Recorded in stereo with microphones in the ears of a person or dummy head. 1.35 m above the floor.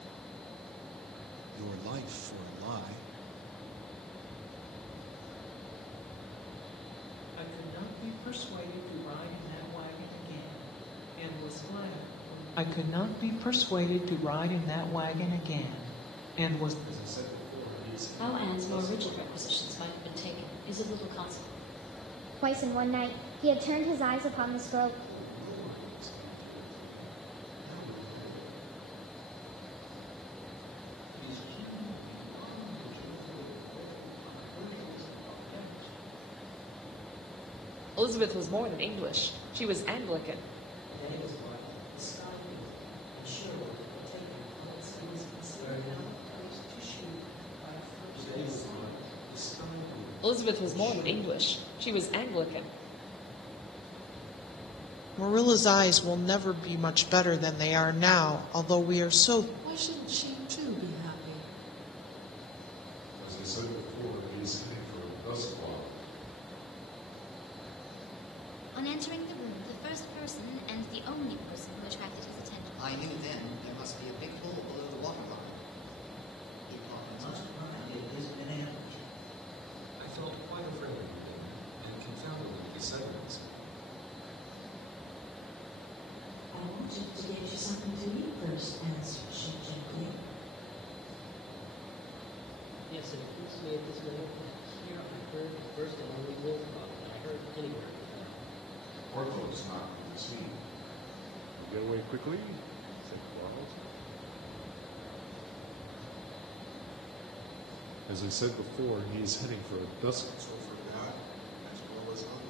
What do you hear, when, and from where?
1.6 s a man speaking: 70° right (ahead or behind), 0.8 m
7.4 s a woman speaking: 40° left (ahead or behind), 2.5 m
12.6 s a woman speaking: 15° left (ahead or behind), 1.2 m
16.8 s a man speaking: 75° right (ahead or behind), 2.5 m
18.2 s a woman speaking: 25° left (ahead or behind), 2 m
22.4 s a woman speaking: 35° right (ahead or behind), 0.6 m
25.0 s a man speaking: 80° right, 5.5 m
31.1 s a man speaking: 15° left (ahead or behind), 6 m
38.0 s a woman speaking: 10° right (ahead or behind), 0.9 m
40.9 s a man speaking: 35° left (ahead or behind), 7 m
45.0 s a woman speaking: centre (ahead or behind), 6.5 m
48.1 s a man speaking: 30° left (ahead or behind), 9 m
50.2 s a woman speaking: 30° left (ahead or behind), 0.9 m
55.2 s a woman speaking: 25° left (ahead or behind), 0.6 m
59.6 s a woman speaking: 70° right (ahead or behind), 1.4 m
63.2 s a man speaking: 20° left (ahead or behind), 7.5 m
68.8 s a woman speaking: 65° left (ahead or behind), 1.6 m
72.8 s a man speaking: 80° left, 1.9 m
77.0 s a man speaking: 30° left (ahead or behind), 7 m
80.0 s a man speaking: 70° right (ahead or behind), 3 m
86.5 s a woman speaking: 20° left (ahead or behind), 3.5 m
92.9 s a man speaking: 30° left (ahead or behind), 1.8 m
99.1 s a man speaking: 15° left (ahead or behind), 9.5 m
101.6 s a man speaking: 70° right (ahead or behind), 0.6 m
108.1 s a man speaking: 65° right (ahead or behind), 0.7 m
110.4 s a man speaking: 85° right, 3 m